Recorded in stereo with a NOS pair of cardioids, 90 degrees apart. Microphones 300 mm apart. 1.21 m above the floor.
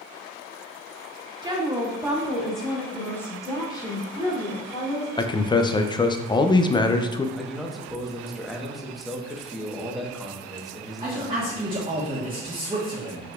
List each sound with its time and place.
1.4 s a woman speaking: 15° right, 1.5 m; by 5.1 s 20° left, 3 m
5.2 s a man speaking: 15° left, 0.5 m
7.4 s a man speaking: straight ahead, 1.2 m
11.0 s a man speaking: 15° right, 1.3 m